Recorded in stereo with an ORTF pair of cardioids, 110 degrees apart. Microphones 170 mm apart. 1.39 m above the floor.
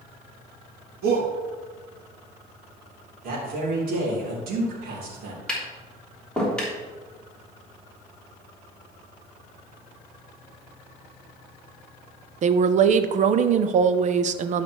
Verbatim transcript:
That very day, a duke passed them. They were laid groaning in hallways and on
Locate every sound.
1.0 s a shout: 65° right, 2.5 m
3.2 s a man speaking: 60° right, 3.5 m
5.5 s tapping: 5° left, 3 m
12.4 s a woman speaking: 45° right, 0.7 m